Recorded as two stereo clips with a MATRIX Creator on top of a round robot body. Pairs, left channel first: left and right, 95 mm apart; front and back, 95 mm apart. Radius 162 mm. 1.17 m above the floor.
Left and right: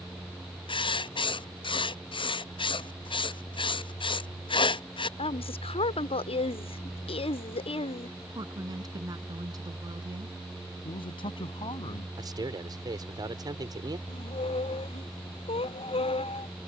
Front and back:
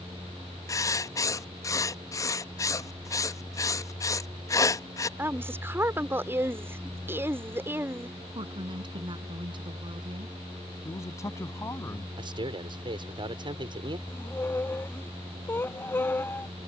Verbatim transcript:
Oh, Missus Carbuncle is is is Poor Clement could not go into the world yet. There was a touch of horror. I stared at his face without attempting to eat.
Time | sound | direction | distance
0.7 | writing | 55° left | ?
5.2 | a woman speaking | 110° left | ?
8.3 | a woman speaking | 140° right | ?
10.8 | a man speaking | 60° left | ?
12.2 | a man speaking | 140° right | ?
14.1 | a squeak | 70° left | ?